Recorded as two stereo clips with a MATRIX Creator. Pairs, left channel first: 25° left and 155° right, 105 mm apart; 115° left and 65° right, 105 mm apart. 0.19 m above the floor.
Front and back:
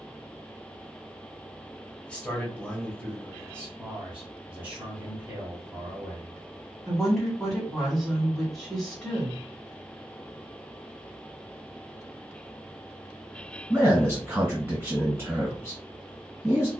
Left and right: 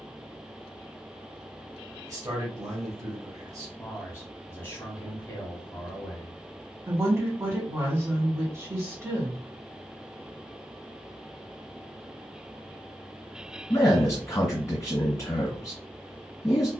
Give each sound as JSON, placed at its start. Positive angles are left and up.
{"t": 2.1, "sound": "a man speaking", "azimuth_deg": -45, "distance_m": 1.2}
{"t": 3.8, "sound": "a man speaking", "azimuth_deg": 140, "distance_m": 1.4}
{"t": 6.9, "sound": "a woman speaking", "azimuth_deg": -60, "distance_m": 1.4}
{"t": 13.7, "sound": "a man speaking", "azimuth_deg": 150, "distance_m": 1.8}